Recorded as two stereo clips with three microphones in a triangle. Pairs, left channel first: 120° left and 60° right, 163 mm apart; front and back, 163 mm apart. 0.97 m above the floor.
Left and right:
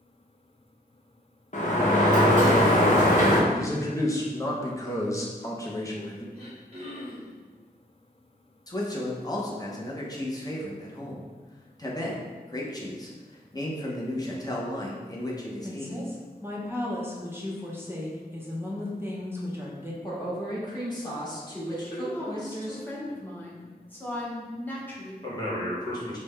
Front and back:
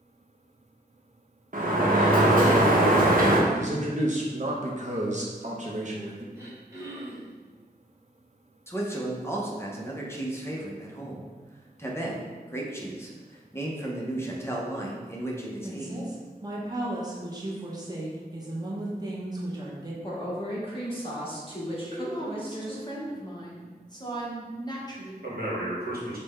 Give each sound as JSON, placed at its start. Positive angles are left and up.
{"t": 1.5, "sound": "a sliding door", "azimuth_deg": 155, "distance_m": 0.8}
{"t": 3.5, "sound": "a man speaking", "azimuth_deg": -175, "distance_m": 0.6}
{"t": 6.3, "sound": "throat clearing", "azimuth_deg": -110, "distance_m": 1.0}
{"t": 8.7, "sound": "a man speaking", "azimuth_deg": 70, "distance_m": 0.7}
{"t": 15.6, "sound": "a woman speaking", "azimuth_deg": -130, "distance_m": 0.8}
{"t": 20.0, "sound": "a woman speaking", "azimuth_deg": 55, "distance_m": 1.3}
{"t": 21.8, "sound": "a woman speaking", "azimuth_deg": 50, "distance_m": 0.9}
{"t": 25.2, "sound": "a man speaking", "azimuth_deg": -175, "distance_m": 1.1}